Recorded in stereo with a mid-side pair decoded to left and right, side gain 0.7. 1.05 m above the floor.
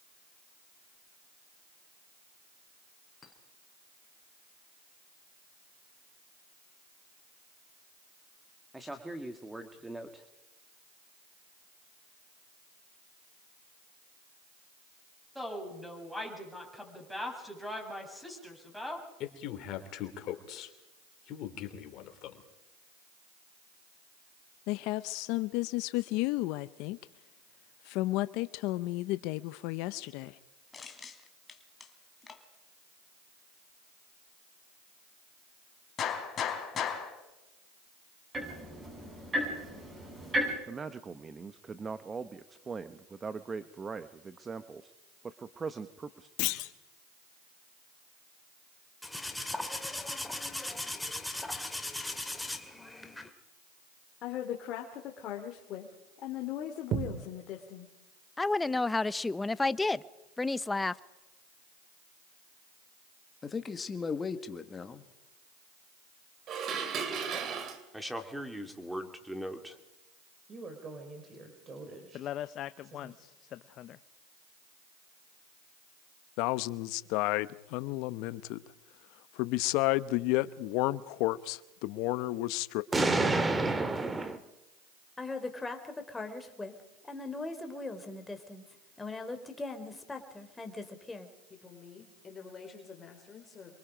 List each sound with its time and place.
3.2 s a clink: 20° left, 6 m
8.7 s a man speaking: 5° right, 1.7 m
15.3 s a woman speaking: straight ahead, 8.5 m
19.2 s a man speaking: 55° left, 3.5 m
24.7 s a woman speaking: 70° left, 0.7 m
30.7 s crushing: 20° left, 3 m
36.0 s a gunshot: 40° left, 4 m
38.3 s ticking: 20° right, 9.5 m
40.7 s a man speaking: 25° right, 1.0 m
46.4 s a clunk: 70° left, 1.1 m
49.0 s cutlery clinking: 5° left, 2 m
54.2 s a woman speaking: 50° left, 2.5 m
56.9 s a thud: 45° right, 1.9 m
58.4 s a woman speaking: 15° left, 0.8 m
63.4 s a man speaking: 25° left, 1.8 m
66.5 s dishes clattering: 45° right, 3 m
67.9 s a man speaking: straight ahead, 3 m
70.5 s a woman speaking: 30° right, 4 m
72.1 s a man speaking: 50° left, 0.7 m
76.4 s a man speaking: 70° left, 0.9 m
82.9 s an explosion: 15° right, 1.7 m
85.2 s a woman speaking: 15° left, 3.5 m
91.5 s a woman speaking: 30° left, 4.5 m